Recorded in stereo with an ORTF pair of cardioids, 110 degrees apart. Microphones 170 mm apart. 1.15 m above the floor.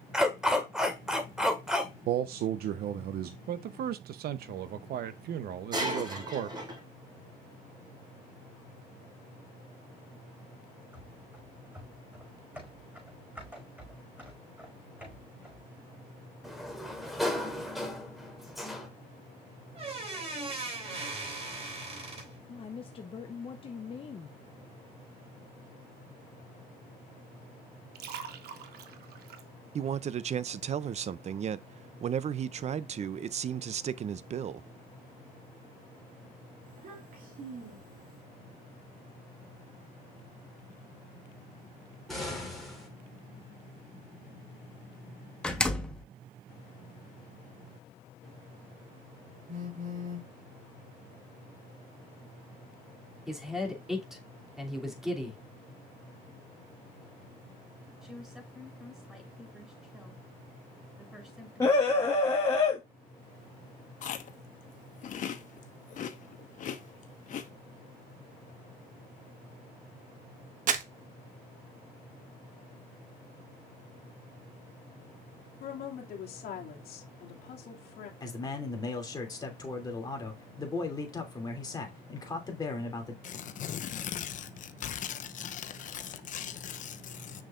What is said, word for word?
False soldier held out his... But the first essential of a quiet funeral is a living corpse. Why, Mister Burton, what do you mean? He wanted a chance to tell her something, yet whenever he tried to, it seemed to stick in his bill. Mm-hmm. His head ached, and he was giddy. She was suffering from a slight feverish chill. The first symptom. For a moment there was silence and a puzzled frown. As the man in the mail shirt stepped toward little Otto, the boy leaped up from where he sat and caught the Baron about the...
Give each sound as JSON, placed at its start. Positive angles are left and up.
{"t": 0.1, "sound": "a dog barking", "azimuth_deg": -5, "distance_m": 1.8}
{"t": 2.1, "sound": "a man speaking", "azimuth_deg": -65, "distance_m": 0.6}
{"t": 3.5, "sound": "a man speaking", "azimuth_deg": -65, "distance_m": 0.8}
{"t": 5.7, "sound": "breaking glass", "azimuth_deg": -25, "distance_m": 4.0}
{"t": 10.9, "sound": "running footsteps", "azimuth_deg": -10, "distance_m": 5.5}
{"t": 16.4, "sound": "a sliding door", "azimuth_deg": 0, "distance_m": 1.8}
{"t": 19.8, "sound": "a squeak", "azimuth_deg": -35, "distance_m": 3.0}
{"t": 22.5, "sound": "a woman speaking", "azimuth_deg": 35, "distance_m": 0.8}
{"t": 27.9, "sound": "a splash", "azimuth_deg": -70, "distance_m": 1.0}
{"t": 29.8, "sound": "a man speaking", "azimuth_deg": -40, "distance_m": 0.5}
{"t": 36.7, "sound": "a child speaking", "azimuth_deg": -50, "distance_m": 2.5}
{"t": 42.1, "sound": "an explosion", "azimuth_deg": 0, "distance_m": 3.5}
{"t": 45.4, "sound": "a door slam", "azimuth_deg": 5, "distance_m": 1.2}
{"t": 49.5, "sound": "a phone buzzing", "azimuth_deg": -50, "distance_m": 4.0}
{"t": 53.3, "sound": "a man speaking", "azimuth_deg": 0, "distance_m": 2.5}
{"t": 58.0, "sound": "a woman speaking", "azimuth_deg": -5, "distance_m": 5.0}
{"t": 61.6, "sound": "a scream", "azimuth_deg": 20, "distance_m": 1.8}
{"t": 64.0, "sound": "chewing", "azimuth_deg": 50, "distance_m": 1.1}
{"t": 70.7, "sound": "crumpling", "azimuth_deg": -50, "distance_m": 1.1}
{"t": 75.6, "sound": "a woman speaking", "azimuth_deg": 60, "distance_m": 2.5}
{"t": 78.2, "sound": "a man speaking", "azimuth_deg": 25, "distance_m": 3.0}
{"t": 83.2, "sound": "tearing paper", "azimuth_deg": 50, "distance_m": 0.7}